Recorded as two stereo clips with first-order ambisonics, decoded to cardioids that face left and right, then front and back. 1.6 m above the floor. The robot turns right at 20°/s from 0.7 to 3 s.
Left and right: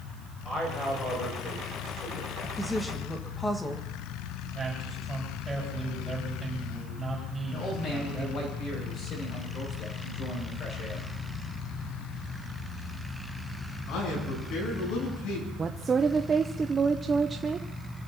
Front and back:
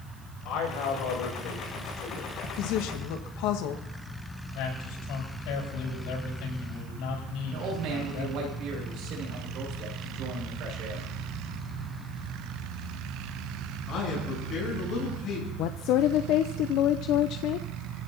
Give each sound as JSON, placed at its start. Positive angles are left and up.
{"t": 0.5, "sound": "a man speaking", "azimuth_deg": 15, "distance_m": 7.0}
{"t": 2.4, "sound": "a woman speaking", "azimuth_deg": 0, "distance_m": 1.7}
{"t": 4.4, "sound": "a man speaking", "azimuth_deg": -10, "distance_m": 9.0}
{"t": 7.5, "sound": "a man speaking", "azimuth_deg": 140, "distance_m": 6.5}
{"t": 13.9, "sound": "a man speaking", "azimuth_deg": 55, "distance_m": 9.5}
{"t": 15.6, "sound": "a woman speaking", "azimuth_deg": -20, "distance_m": 0.7}